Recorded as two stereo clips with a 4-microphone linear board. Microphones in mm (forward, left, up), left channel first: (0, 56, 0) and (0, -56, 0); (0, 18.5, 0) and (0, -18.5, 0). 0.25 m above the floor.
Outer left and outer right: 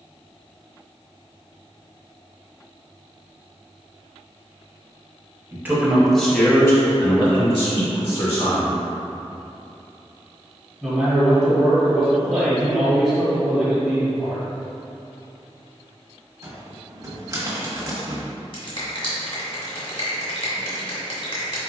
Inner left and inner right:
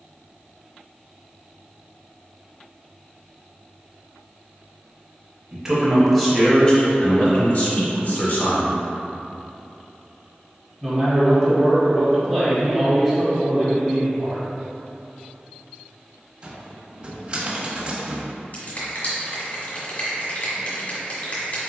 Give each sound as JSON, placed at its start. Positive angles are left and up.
{"t": 5.5, "sound": "a man speaking", "side_deg": -25, "distance_m": 1.1}
{"t": 10.8, "sound": "a man speaking", "side_deg": 0, "distance_m": 1.7}
{"t": 16.4, "sound": "a cupboard door", "side_deg": -30, "distance_m": 1.4}
{"t": 18.5, "sound": "a finger snap", "side_deg": 50, "distance_m": 1.6}